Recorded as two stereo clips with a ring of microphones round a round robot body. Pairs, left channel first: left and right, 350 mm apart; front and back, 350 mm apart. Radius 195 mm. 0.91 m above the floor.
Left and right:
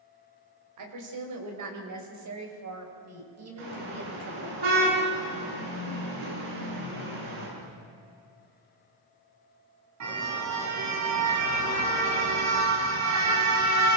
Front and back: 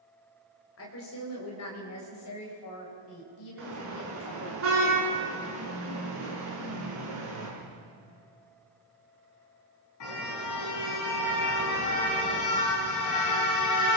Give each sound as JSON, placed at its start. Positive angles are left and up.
{"t": 0.8, "sound": "a woman speaking", "azimuth_deg": -60, "distance_m": 5.0}
{"t": 3.6, "sound": "a car horn", "azimuth_deg": -120, "distance_m": 8.0}
{"t": 10.0, "sound": "a car horn", "azimuth_deg": -50, "distance_m": 5.0}